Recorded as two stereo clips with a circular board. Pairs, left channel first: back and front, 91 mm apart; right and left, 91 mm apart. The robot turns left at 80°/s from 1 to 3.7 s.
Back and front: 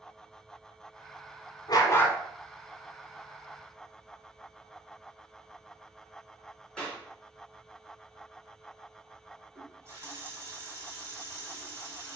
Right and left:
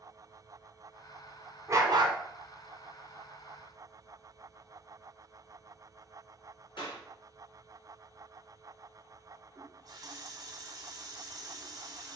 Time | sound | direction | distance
1.7 | a dog barking | 145° left | 1.7 m
6.8 | a clap | 105° right | 3.5 m
9.6 | a running tap | 55° left | 1.9 m